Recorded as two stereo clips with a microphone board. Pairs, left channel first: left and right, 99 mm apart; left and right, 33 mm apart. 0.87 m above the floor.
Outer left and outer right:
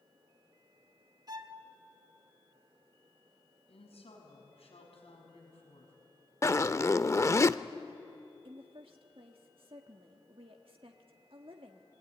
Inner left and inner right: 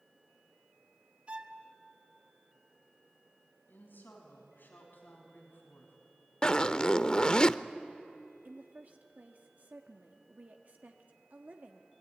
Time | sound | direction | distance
1.3 | a violin | 40° right (ahead or behind) | 1.2 m
3.7 | a woman speaking | 80° left | 6.5 m
6.4 | a zipper | 30° left (ahead or behind) | 0.5 m
8.4 | a woman speaking | 60° right (ahead or behind) | 1.4 m